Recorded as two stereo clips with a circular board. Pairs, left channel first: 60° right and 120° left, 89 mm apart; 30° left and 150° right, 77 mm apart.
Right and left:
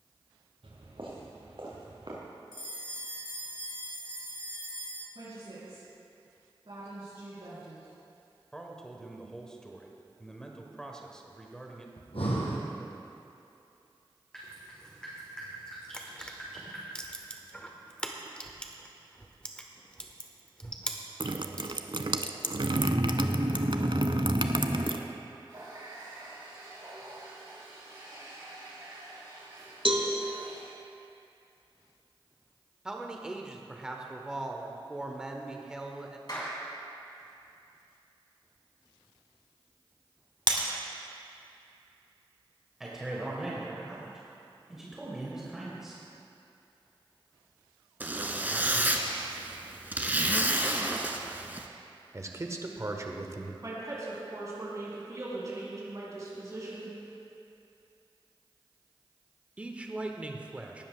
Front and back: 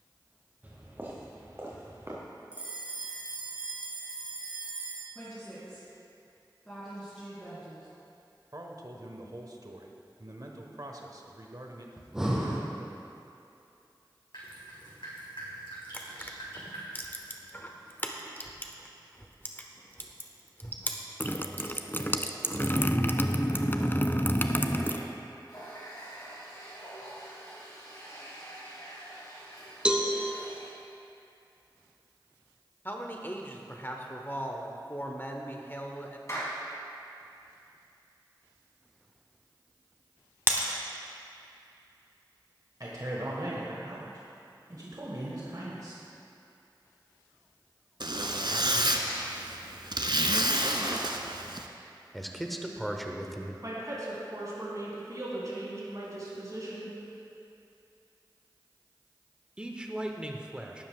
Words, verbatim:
twenty-six. Baden Stew Blended. Carl told him the whole story and the mental process of regarding it. How many ages perhaps revolve before men beheld at I carried all night over her, and she told me it was kindness. As Kit's departure with him, my pets, of course, were made to feel the change in my disposition. Each lightning flash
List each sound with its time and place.
0.6 s footsteps: 145° left, 4 m; by 2.2 s 155° left, 3.5 m
2.5 s a bell: 75° right, 1.7 m
5.2 s a woman speaking: 110° left, 4.5 m
8.5 s a man speaking: 140° right, 1.2 m
12.0 s breathing: 65° right, 2.5 m
14.3 s dripping: 20° left, 4 m
15.9 s crushing: 5° left, 1.0 m
21.2 s dripping: 90° left, 0.6 m
25.5 s a running tap: 75° left, 4 m
29.9 s a cowbell: 135° left, 1.3 m
32.9 s a man speaking: 50° left, 1.1 m
36.3 s a clap: 20° right, 3.5 m
40.5 s breaking glass: 150° left, 1.4 m
42.8 s a man speaking: 155° right, 1.8 m
48.0 s a zipper: 170° right, 0.9 m
52.1 s a man speaking: 120° left, 1.0 m
53.6 s a woman speaking: 170° left, 3.5 m
59.6 s a man speaking: 160° left, 0.8 m